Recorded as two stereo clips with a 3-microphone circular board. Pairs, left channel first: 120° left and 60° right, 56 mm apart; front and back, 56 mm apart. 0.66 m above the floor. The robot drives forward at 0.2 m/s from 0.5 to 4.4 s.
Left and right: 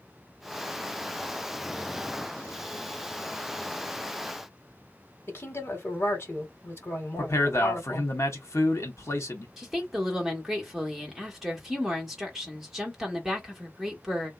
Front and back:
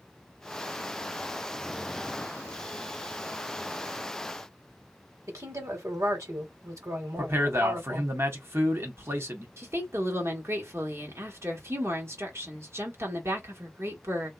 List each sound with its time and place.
5.3 s a woman speaking: 165° left, 1.5 m
7.2 s a man speaking: 140° left, 1.1 m
9.6 s a woman speaking: 145° right, 1.4 m